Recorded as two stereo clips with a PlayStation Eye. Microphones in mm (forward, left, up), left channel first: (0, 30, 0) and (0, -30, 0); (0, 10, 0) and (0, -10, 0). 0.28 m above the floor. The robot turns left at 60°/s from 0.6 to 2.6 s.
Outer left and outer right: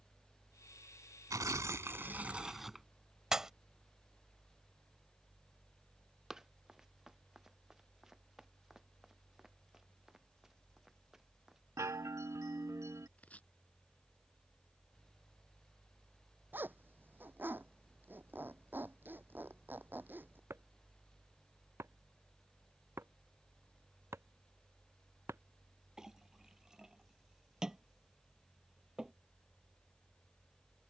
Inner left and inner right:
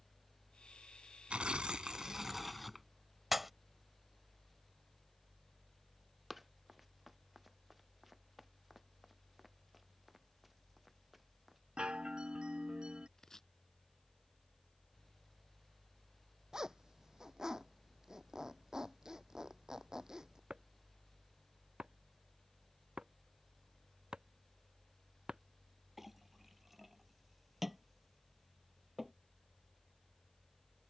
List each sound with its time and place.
1.3 s tearing paper: 95° right; by 2.9 s 175° right
3.3 s a pop: 10° right (ahead or behind)
6.3 s running footsteps: 10° right (ahead or behind); by 11.6 s 5° right (ahead or behind)
11.8 s a chime: 55° right (ahead or behind)
13.2 s chopping: 25° left (ahead or behind)
16.5 s a zipper: 35° right (ahead or behind)
20.5 s chopping: 45° right (ahead or behind)
26.0 s a clink: 10° right (ahead or behind)